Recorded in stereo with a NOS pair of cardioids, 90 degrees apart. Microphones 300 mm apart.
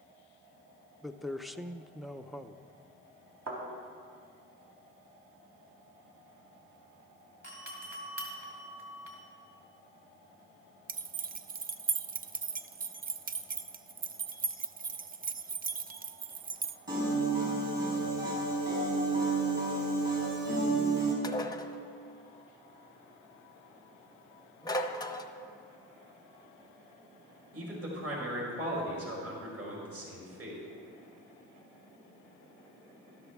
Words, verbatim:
But there seemed no hope. Even the primary qualities are undergoing the same fate.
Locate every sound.
1.0 s a man speaking: straight ahead, 0.5 m
3.5 s a thud: 60° right, 4 m
7.4 s a doorbell: 30° right, 3 m
10.9 s keys jangling: 30° right, 0.5 m
16.9 s a piano: 35° right, 4 m
21.2 s dishes clattering: 15° left, 0.9 m
27.5 s a man speaking: 50° right, 5 m